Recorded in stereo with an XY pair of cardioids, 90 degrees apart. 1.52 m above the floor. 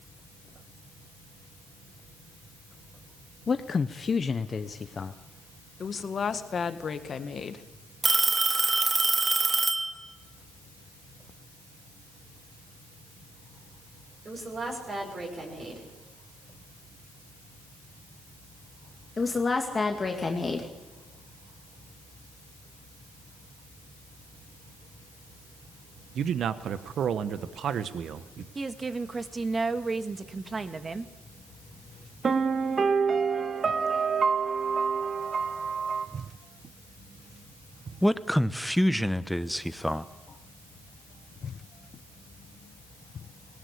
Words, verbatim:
What confusion it is, he thought. It was the last bad break I made. It was the last bad break I made. It was the last bad break I made. You do not put a pearl under the potter's wheel. You... He has given Christy no reason to complain of him. What confusion it is, he thought.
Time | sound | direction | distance
3.5 | a man speaking | 40° left | 0.8 m
5.8 | a woman speaking | 50° left | 1.7 m
8.0 | a phone ringing | 30° right | 1.9 m
14.2 | a woman speaking | 40° right | 6 m
19.2 | a woman speaking | 35° left | 2.5 m
26.1 | a man speaking | 65° right | 1.1 m
28.6 | a woman speaking | 30° right | 1.6 m
32.2 | a piano | 40° right | 1.5 m
38.0 | a man speaking | straight ahead | 1.0 m